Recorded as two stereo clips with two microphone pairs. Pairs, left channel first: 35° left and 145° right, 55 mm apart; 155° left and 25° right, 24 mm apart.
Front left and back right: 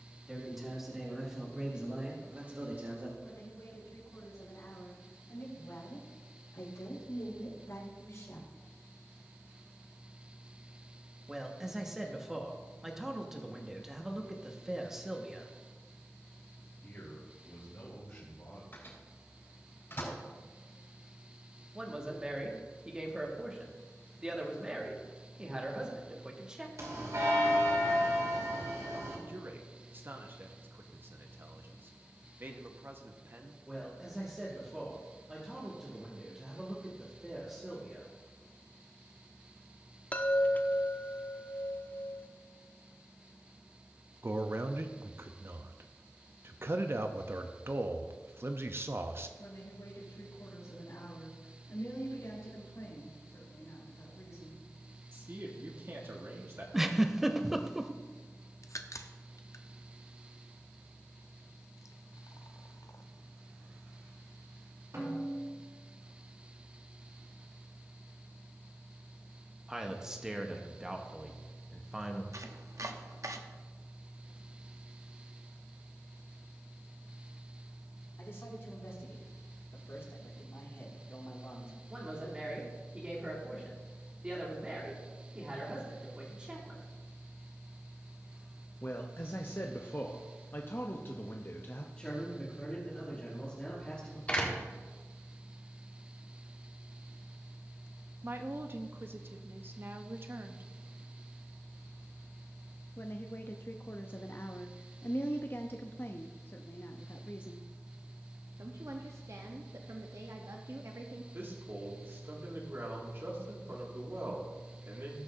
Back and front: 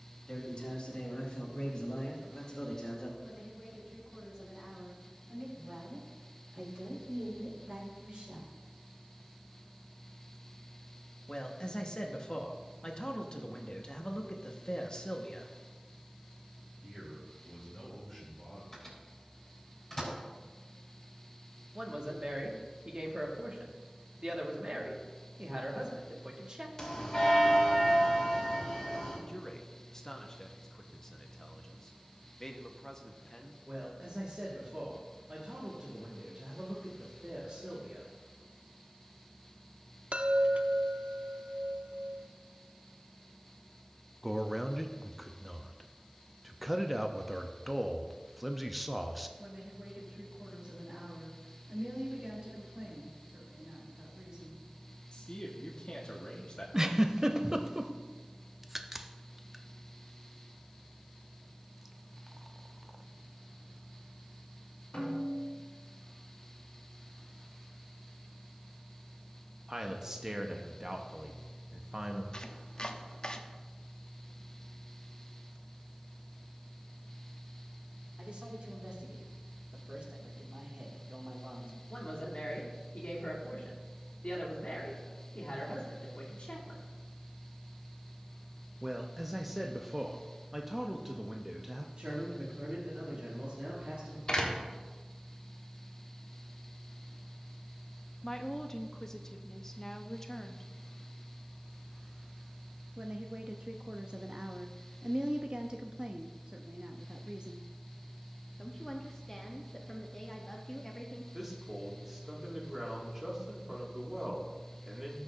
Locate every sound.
0.3 s a man speaking: 125° left, 2.5 m; by 3.1 s 150° right, 1.2 m
3.2 s a woman speaking: 50° left, 4.5 m
5.6 s a woman speaking: 20° left, 4 m
11.3 s a man speaking: 135° left, 1.2 m
16.8 s a man speaking: 85° left, 3 m
18.7 s a microwave: 80° left, 4.5 m
21.8 s a woman speaking: 65° right, 1.5 m
26.8 s a bell: 135° right, 3 m
29.3 s a man speaking: 160° right, 1.0 m
33.7 s a man speaking: 65° right, 1.5 m
40.1 s a chime: 25° right, 0.5 m
44.2 s a man speaking: 115° right, 0.6 m
49.4 s a woman speaking: 25° left, 3.5 m
55.1 s a man speaking: 175° right, 1.2 m
56.7 s a giggle: 60° right, 0.6 m
58.6 s a crack: 55° left, 0.6 m
64.9 s a snare drum: 165° right, 3 m
69.7 s a man speaking: 70° right, 0.8 m
72.3 s chopping: 160° right, 0.6 m
78.2 s a man speaking: straight ahead, 2 m
81.9 s a woman speaking: 150° left, 2 m
88.8 s a man speaking: 60° left, 0.6 m
92.0 s a man speaking: 30° right, 1.5 m
94.3 s a door slam: 105° left, 1.4 m
98.2 s a woman speaking: 155° right, 0.7 m
103.0 s a woman speaking: 5° left, 0.6 m
108.6 s a woman speaking: 140° right, 0.8 m
111.3 s a man speaking: 100° right, 1.8 m